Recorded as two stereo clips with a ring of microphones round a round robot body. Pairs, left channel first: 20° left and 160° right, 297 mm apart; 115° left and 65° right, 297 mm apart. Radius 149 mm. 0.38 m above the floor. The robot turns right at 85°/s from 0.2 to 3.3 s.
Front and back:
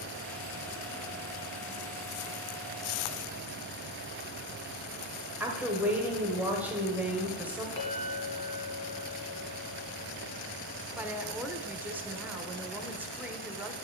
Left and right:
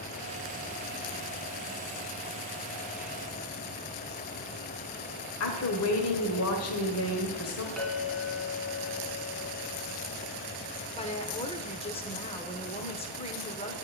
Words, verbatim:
After waiting and watching in vain for something. But I ordered you just now when the woman screamed to run.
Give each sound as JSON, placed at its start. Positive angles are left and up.
{"t": 5.4, "sound": "a woman speaking", "azimuth_deg": 120, "distance_m": 1.5}
{"t": 7.8, "sound": "a clink", "azimuth_deg": 25, "distance_m": 2.0}
{"t": 11.0, "sound": "a woman speaking", "azimuth_deg": 130, "distance_m": 0.8}